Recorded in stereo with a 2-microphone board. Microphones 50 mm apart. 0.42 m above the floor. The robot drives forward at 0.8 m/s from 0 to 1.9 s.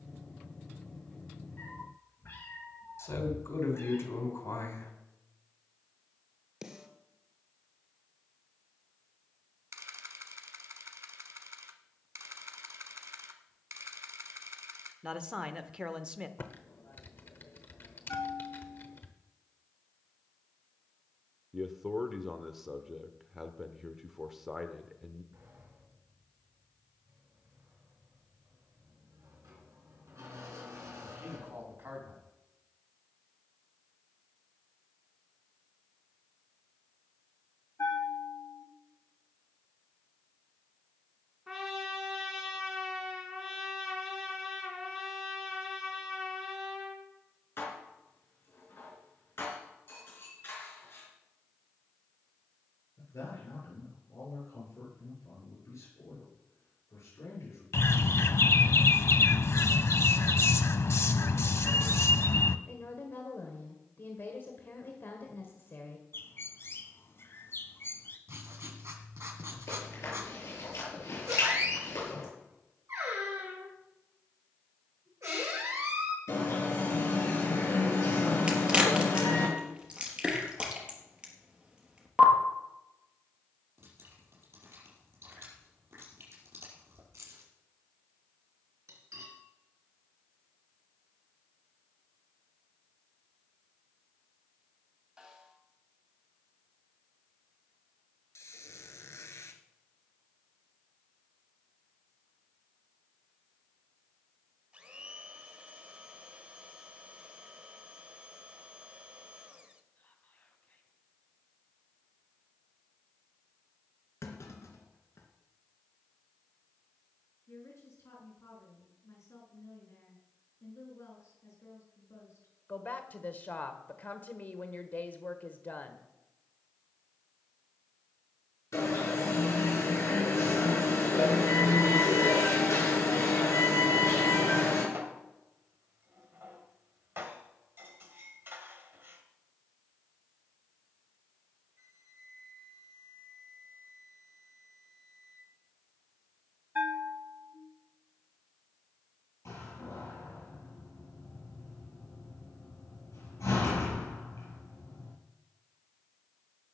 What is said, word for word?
So good of you to inquire. Not a sign of Carolyn Smith. The authorities on this subject have been heretofore cited and the king called the cardinal. If that happened, all our comfort and fun would be spoiled, for strangers would come. In northern Babylonia, the invaders apparently found it necessary Your riches taught me poverty, myself a millionaire, in little wealth as girls could boast. Go back to the shop, but come to me when your day's work is done.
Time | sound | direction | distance
1.6 | a cat meowing | 45° left (ahead or behind) | 7.5 m
3.0 | a man speaking | 65° left (ahead or behind) | 3 m
6.6 | a snare drum | 15° right (ahead or behind) | 1.9 m
9.7 | a camera shutter | 75° right (ahead or behind) | 0.9 m
15.0 | a man speaking | 20° right (ahead or behind) | 0.8 m
16.4 | typing on a keyboard | 45° left (ahead or behind) | 0.9 m
18.1 | a bell | 70° left (ahead or behind) | 1.2 m
21.5 | a man speaking | 5° right (ahead or behind) | 0.8 m
25.3 | a sliding door | 80° right | 3.5 m
31.0 | a man speaking | 50° right (ahead or behind) | 3.5 m
37.8 | a bell | 70° left (ahead or behind) | 9 m
41.5 | a trumpet | 10° right (ahead or behind) | 3.5 m
47.6 | dishes clattering | 50° left (ahead or behind) | 4 m
53.0 | a man speaking | 70° left (ahead or behind) | 8 m
57.7 | a bird | 65° left (ahead or behind) | 0.6 m
62.7 | a woman speaking | 50° left (ahead or behind) | 1.9 m
66.1 | a bird | 55° left (ahead or behind) | 1.1 m
68.3 | writing | 60° right (ahead or behind) | 2.0 m
69.7 | chewing | 65° left (ahead or behind) | 7.5 m
71.3 | a squeak | 80° right | 7 m
76.3 | an alarm | 75° left (ahead or behind) | 9 m
78.5 | a crack | 20° right (ahead or behind) | 3.5 m
83.8 | dripping | 60° right (ahead or behind) | 5 m
87.1 | keys jangling | 70° right (ahead or behind) | 3 m
88.9 | cutlery clinking | 70° right (ahead or behind) | 3 m
95.2 | a snare drum | 15° right (ahead or behind) | 3 m
98.3 | a squeak | 80° left | 1.3 m
104.7 | a blender | 25° right (ahead or behind) | 1.3 m
110.0 | whispering | 35° left (ahead or behind) | 3 m
114.2 | a clunk | 75° left (ahead or behind) | 2.5 m
117.5 | a woman speaking | 65° left (ahead or behind) | 5.5 m
122.7 | a woman speaking | 35° left (ahead or behind) | 1.3 m
128.7 | an alarm | 70° left (ahead or behind) | 7.5 m
134.9 | dishes clattering | 50° right (ahead or behind) | 1.5 m
141.8 | a flute | 70° right (ahead or behind) | 3.5 m
146.8 | a bell | 40° right (ahead or behind) | 2.5 m
149.4 | a door slam | 75° left (ahead or behind) | 8 m